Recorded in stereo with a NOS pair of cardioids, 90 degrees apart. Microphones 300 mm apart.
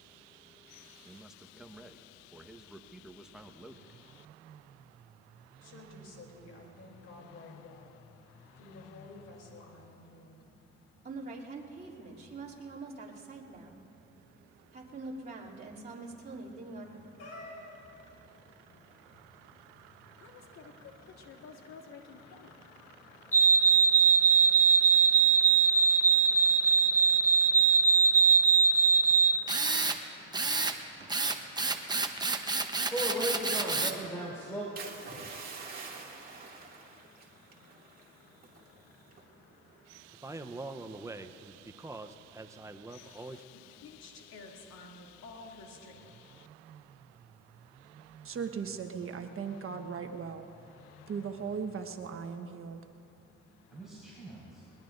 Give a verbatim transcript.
He must have come ready, for his repeater was found loaded. Surgery City, I thank God right now. Through the holy vessel I am in. On the right-hand pavement, she must be almost out of sight now. Catherine looked round and saw Miss Tilney leaning on her. I must get a quick picture of those girls raking hay. Four ways to go, heading down slope. If I am long on the way, it is because, as I love always reached Eric's arm with all her strength. Surgery, said he, I thank God right well. Through the holy vessel I am healed. Miss Chance,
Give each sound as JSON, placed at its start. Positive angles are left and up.
{"t": 1.1, "sound": "a man speaking", "azimuth_deg": 0, "distance_m": 1.2}
{"t": 5.6, "sound": "a woman speaking", "azimuth_deg": 60, "distance_m": 3.5}
{"t": 11.1, "sound": "a woman speaking", "azimuth_deg": -35, "distance_m": 3.0}
{"t": 17.2, "sound": "a cat meowing", "azimuth_deg": 65, "distance_m": 3.5}
{"t": 20.2, "sound": "a woman speaking", "azimuth_deg": 70, "distance_m": 1.7}
{"t": 23.3, "sound": "a fire alarm", "azimuth_deg": 25, "distance_m": 1.9}
{"t": 29.5, "sound": "a drill", "azimuth_deg": -15, "distance_m": 0.9}
{"t": 32.9, "sound": "a man speaking", "azimuth_deg": 10, "distance_m": 3.0}
{"t": 34.8, "sound": "a splash", "azimuth_deg": -30, "distance_m": 2.5}
{"t": 40.1, "sound": "a man speaking", "azimuth_deg": -10, "distance_m": 0.8}
{"t": 43.5, "sound": "a woman speaking", "azimuth_deg": 70, "distance_m": 3.0}
{"t": 48.2, "sound": "a woman speaking", "azimuth_deg": -50, "distance_m": 1.3}
{"t": 53.7, "sound": "a man speaking", "azimuth_deg": 0, "distance_m": 5.0}